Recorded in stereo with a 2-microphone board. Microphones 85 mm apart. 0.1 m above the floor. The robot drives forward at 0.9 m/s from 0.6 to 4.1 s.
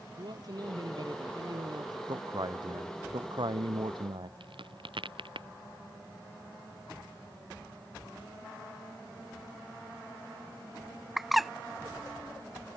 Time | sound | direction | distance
0.2 | a man speaking | 50° right (ahead or behind) | ?
2.1 | a man speaking | 55° right (ahead or behind) | ?
4.4 | a crack | 75° right (ahead or behind) | ?
11.2 | a bird | 5° right (ahead or behind) | ?